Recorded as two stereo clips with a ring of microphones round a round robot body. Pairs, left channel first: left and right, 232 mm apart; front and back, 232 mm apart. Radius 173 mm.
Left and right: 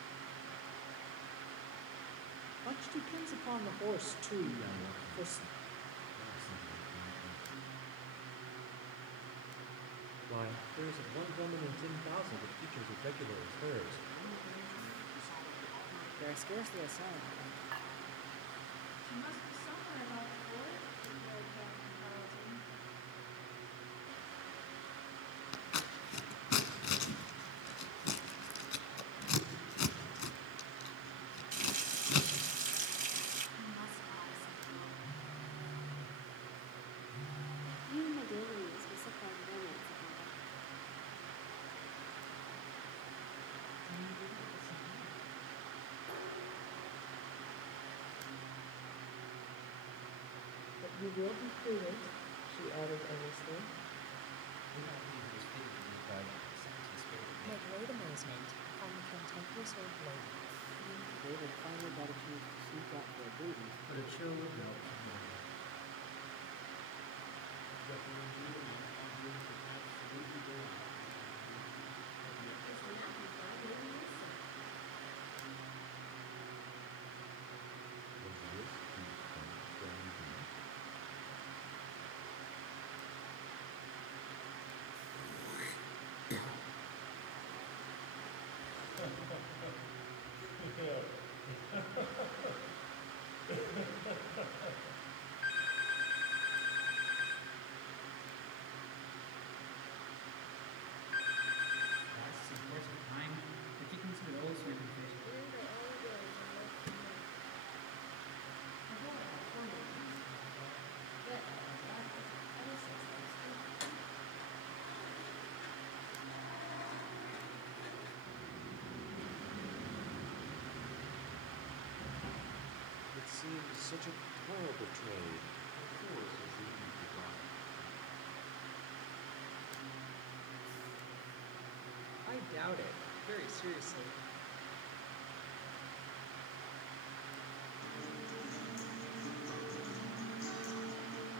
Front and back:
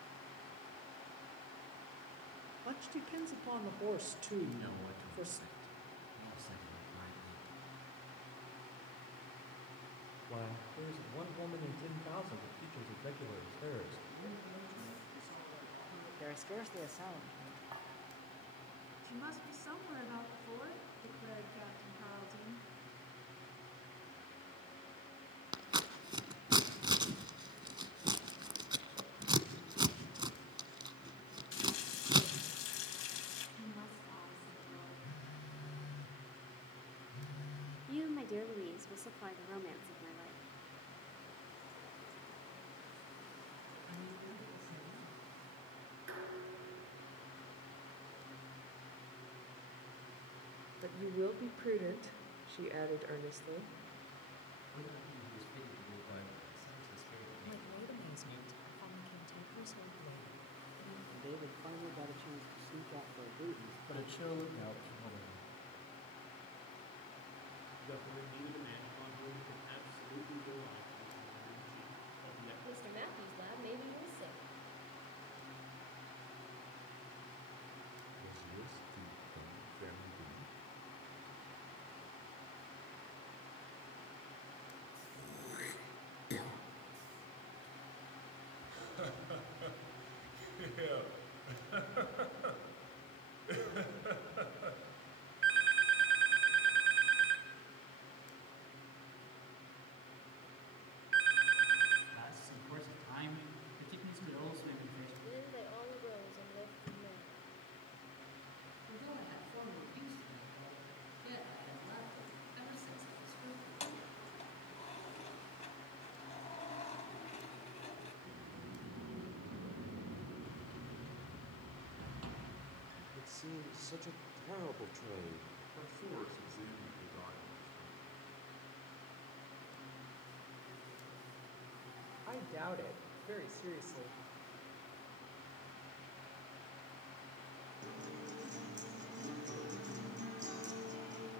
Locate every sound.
2.6 s a woman speaking: 140° right, 1.4 m
4.4 s a man speaking: 145° right, 3 m
10.3 s a man speaking: 70° right, 1.7 m
14.1 s a man speaking: 120° right, 4.5 m
16.2 s a man speaking: 95° right, 0.9 m
17.7 s dishes clattering: 105° right, 1.6 m
19.0 s a woman speaking: 100° left, 5 m
25.5 s scissors: 110° left, 1.5 m
31.5 s a running tap: 40° right, 2 m
33.6 s a woman speaking: 80° right, 3.5 m
35.0 s a phone buzzing: 25° left, 1.8 m
37.9 s a woman speaking: 95° left, 1.4 m
43.9 s a man speaking: 140° right, 2.5 m
46.1 s dishes clattering: 165° left, 4.5 m
50.8 s a woman speaking: 155° left, 1.3 m
54.7 s a man speaking: 45° right, 3 m
57.4 s a woman speaking: 15° right, 1.5 m
61.1 s a man speaking: 140° right, 1.2 m
63.9 s a man speaking: 65° left, 3 m
67.8 s a man speaking: 80° left, 5.5 m
72.6 s a woman speaking: 130° left, 2.5 m
78.2 s a man speaking: 155° right, 1.7 m
85.2 s throat clearing: 45° left, 7 m
88.6 s laughter: 155° left, 2.5 m
95.4 s a phone ringing: 150° left, 1.8 m
102.1 s a man speaking: 145° right, 4 m
105.2 s a woman speaking: 55° left, 2 m
106.9 s a thud: 85° right, 1.0 m
108.9 s a man speaking: 135° left, 6.5 m
113.6 s keys jangling: 60° left, 3 m
118.2 s a sliding door: 160° left, 3.5 m
123.2 s a man speaking: 110° right, 1.7 m
125.8 s a man speaking: 100° left, 6.5 m
132.3 s a woman speaking: 100° right, 1.8 m
137.8 s a guitar: 120° left, 7.5 m